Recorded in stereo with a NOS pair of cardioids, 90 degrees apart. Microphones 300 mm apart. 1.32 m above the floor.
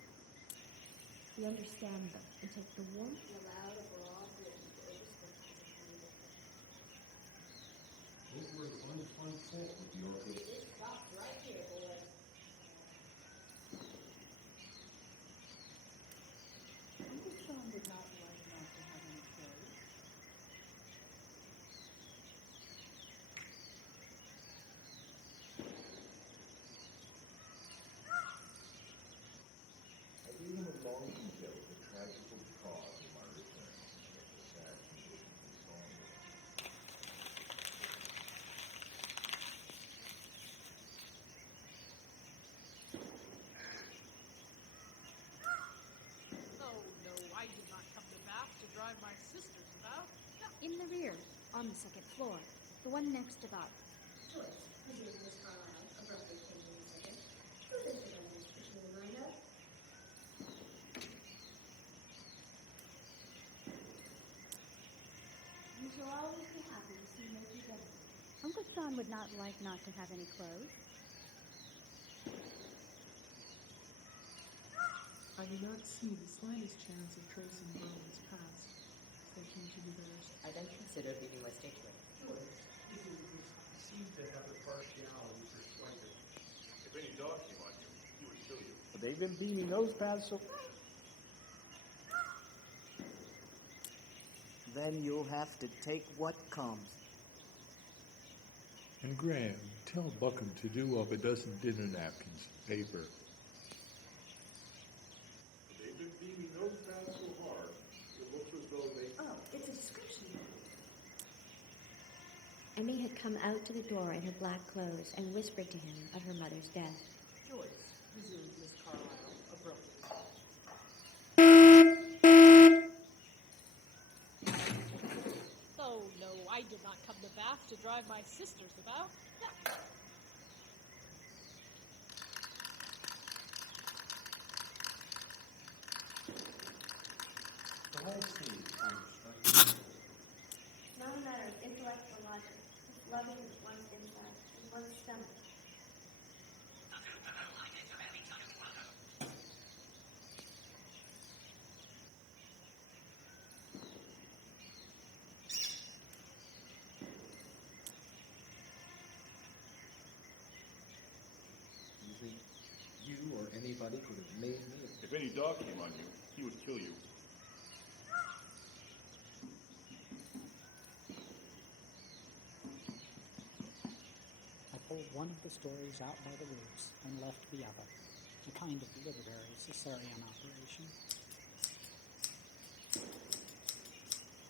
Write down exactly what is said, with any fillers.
We understand them and take the warmth. It stops right here, boys. Uncle Sean did not like not to have any clothes. I gave him a long detail of the tragical cause of my return and the sad conditions we saw in it. I did not come to Bath to drive my sisters about. No. In the rear, on the second floor, the one next to Bob. Joyce, resumed Miss Carlyle, abruptly changing the subject. Who's this again, Mister Miranda? You shall always be happy to see me together. Uncle John would not like not to have any clothes. I did not see the slightest chance of tracing Berlin's past, so I came to do theirs. I then considered leaving my statement. George, you seem to have a partiality for Schweigert. If any dog came on you, he would kill you. But they've been beaming those paths so far. Then you'll have to take what comes. And Graham, tell Buckham to do up a dozen dinner napkins, paper. They've been beaming those paths so hard, it looks as though they... Oh, it's a description. Emmy had come out to the door in her black clothes and whispered to him of her mother's death. Joyce, resumed Miss Carlyle abruptly. Oh, no, I did not come to Bath to drive my sisters about. No. It's not a matter of intellect or logic. It's loving one's inside and one's stomach. You think you or anybody could have made me? If any dog came on you, he would kill you. One of the stories out by the roots and left the other, a kind of literary cesarean operation.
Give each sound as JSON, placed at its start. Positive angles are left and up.
{"t": 1.4, "sound": "a woman speaking", "azimuth_deg": -55, "distance_m": 0.8}
{"t": 3.3, "sound": "a woman speaking", "azimuth_deg": 30, "distance_m": 4.0}
{"t": 8.3, "sound": "a man speaking", "azimuth_deg": 35, "distance_m": 5.5}
{"t": 10.4, "sound": "a woman speaking", "azimuth_deg": -20, "distance_m": 4.0}
{"t": 17.1, "sound": "a woman speaking", "azimuth_deg": 20, "distance_m": 2.5}
{"t": 23.4, "sound": "a finger snap", "azimuth_deg": -20, "distance_m": 5.0}
{"t": 30.2, "sound": "a man speaking", "azimuth_deg": -15, "distance_m": 7.0}
{"t": 36.6, "sound": "crumpling", "azimuth_deg": 20, "distance_m": 0.9}
{"t": 43.5, "sound": "a cough", "azimuth_deg": -35, "distance_m": 7.0}
{"t": 46.6, "sound": "a woman speaking", "azimuth_deg": 55, "distance_m": 0.9}
{"t": 50.6, "sound": "a woman speaking", "azimuth_deg": 35, "distance_m": 0.7}
{"t": 54.3, "sound": "a woman speaking", "azimuth_deg": -70, "distance_m": 6.0}
{"t": 60.9, "sound": "a gunshot", "azimuth_deg": 35, "distance_m": 1.1}
{"t": 65.7, "sound": "a woman speaking", "azimuth_deg": -15, "distance_m": 3.0}
{"t": 68.4, "sound": "a woman speaking", "azimuth_deg": -5, "distance_m": 0.6}
{"t": 75.4, "sound": "a woman speaking", "azimuth_deg": 40, "distance_m": 1.6}
{"t": 80.4, "sound": "a man speaking", "azimuth_deg": 15, "distance_m": 2.0}
{"t": 82.2, "sound": "a woman speaking", "azimuth_deg": -60, "distance_m": 4.5}
{"t": 83.7, "sound": "a man speaking", "azimuth_deg": -70, "distance_m": 5.5}
{"t": 86.8, "sound": "a man speaking", "azimuth_deg": 0, "distance_m": 4.5}
{"t": 88.9, "sound": "a man speaking", "azimuth_deg": 15, "distance_m": 0.8}
{"t": 90.5, "sound": "a squeak", "azimuth_deg": -10, "distance_m": 1.5}
{"t": 94.7, "sound": "a man speaking", "azimuth_deg": 10, "distance_m": 0.7}
{"t": 99.0, "sound": "a man speaking", "azimuth_deg": 30, "distance_m": 0.7}
{"t": 105.7, "sound": "a man speaking", "azimuth_deg": -55, "distance_m": 3.0}
{"t": 109.2, "sound": "a woman speaking", "azimuth_deg": 40, "distance_m": 3.0}
{"t": 112.8, "sound": "a woman speaking", "azimuth_deg": 25, "distance_m": 1.0}
{"t": 117.5, "sound": "a woman speaking", "azimuth_deg": 5, "distance_m": 2.5}
{"t": 120.0, "sound": "cutlery clinking", "azimuth_deg": 10, "distance_m": 3.5}
{"t": 121.4, "sound": "an alarm", "azimuth_deg": 25, "distance_m": 0.5}
{"t": 124.5, "sound": "a splash", "azimuth_deg": 35, "distance_m": 1.6}
{"t": 125.8, "sound": "a woman speaking", "azimuth_deg": -20, "distance_m": 0.6}
{"t": 129.7, "sound": "a clap", "azimuth_deg": -65, "distance_m": 3.5}
{"t": 131.0, "sound": "ticking", "azimuth_deg": 50, "distance_m": 2.5}
{"t": 137.9, "sound": "a man speaking", "azimuth_deg": 5, "distance_m": 5.5}
{"t": 139.4, "sound": "writing", "azimuth_deg": 65, "distance_m": 0.5}
{"t": 140.8, "sound": "a woman speaking", "azimuth_deg": 25, "distance_m": 4.0}
{"t": 146.9, "sound": "whispering", "azimuth_deg": -70, "distance_m": 3.5}
{"t": 149.2, "sound": "a thud", "azimuth_deg": -25, "distance_m": 3.0}
{"t": 155.5, "sound": "a bird", "azimuth_deg": -40, "distance_m": 7.0}
{"t": 162.0, "sound": "a man speaking", "azimuth_deg": 40, "distance_m": 1.2}
{"t": 165.0, "sound": "a man speaking", "azimuth_deg": 25, "distance_m": 1.3}
{"t": 169.4, "sound": "tapping", "azimuth_deg": -30, "distance_m": 5.0}
{"t": 172.9, "sound": "tapping", "azimuth_deg": 5, "distance_m": 0.7}
{"t": 174.7, "sound": "a man speaking", "azimuth_deg": 25, "distance_m": 0.6}
{"t": 181.1, "sound": "scissors", "azimuth_deg": 45, "distance_m": 0.8}